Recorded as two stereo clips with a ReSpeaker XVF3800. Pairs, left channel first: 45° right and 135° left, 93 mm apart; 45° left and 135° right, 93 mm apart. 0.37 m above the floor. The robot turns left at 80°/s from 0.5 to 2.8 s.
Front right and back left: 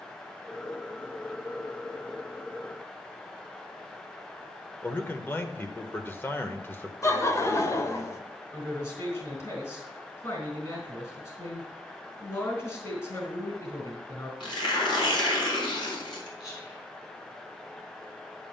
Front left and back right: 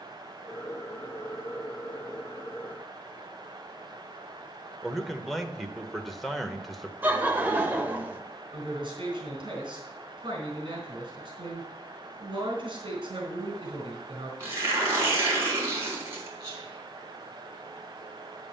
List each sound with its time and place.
4.8 s a man speaking: 40° right, 1.0 m
7.0 s laughter: 75° right, 1.1 m
8.5 s a man speaking: 100° right, 3.5 m
14.4 s tearing paper: 70° right, 3.5 m
16.4 s whispering: 85° right, 2 m